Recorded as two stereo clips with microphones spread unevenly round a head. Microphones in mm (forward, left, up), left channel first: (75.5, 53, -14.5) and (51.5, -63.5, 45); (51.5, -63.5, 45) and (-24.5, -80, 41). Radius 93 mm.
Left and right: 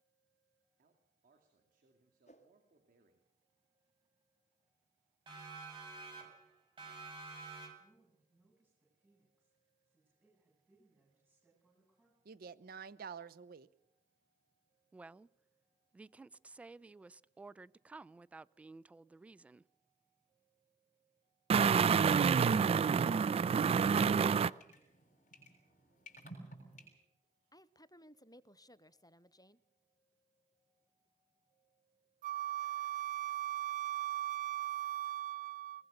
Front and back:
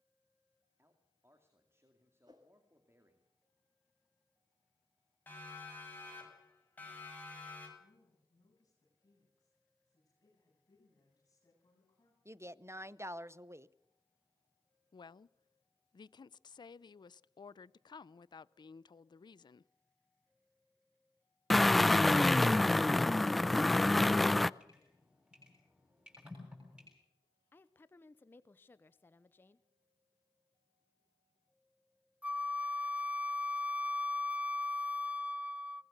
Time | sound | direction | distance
0.8 | a man speaking | 110° right | 2.5 m
2.3 | a whoosh | 130° left | 1.7 m
5.3 | a siren | 55° right | 9.5 m
7.8 | a woman speaking | 30° right | 9.5 m
12.2 | a woman speaking | 110° right | 0.8 m
14.9 | a woman speaking | 20° right | 0.6 m
21.5 | a drill | 75° right | 0.5 m
24.6 | dripping | 110° left | 6.5 m
27.5 | a woman speaking | 75° left | 0.7 m
32.2 | a flute | 95° right | 1.1 m